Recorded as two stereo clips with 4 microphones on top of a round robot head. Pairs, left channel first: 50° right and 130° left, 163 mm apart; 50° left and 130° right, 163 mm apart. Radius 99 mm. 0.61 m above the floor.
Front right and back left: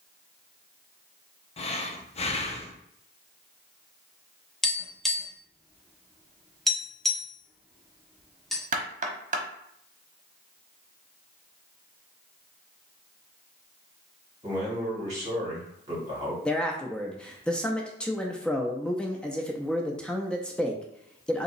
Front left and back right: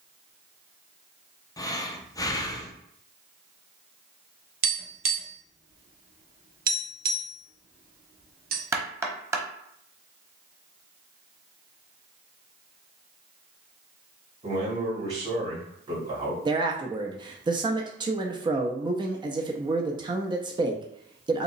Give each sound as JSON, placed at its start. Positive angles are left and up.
{"t": 1.6, "sound": "breathing", "azimuth_deg": -10, "distance_m": 0.6}
{"t": 4.6, "sound": "tapping", "azimuth_deg": -140, "distance_m": 1.2}
{"t": 8.7, "sound": "knocking", "azimuth_deg": 160, "distance_m": 1.0}
{"t": 14.4, "sound": "a man speaking", "azimuth_deg": -170, "distance_m": 2.0}
{"t": 16.4, "sound": "a man speaking", "azimuth_deg": -130, "distance_m": 0.7}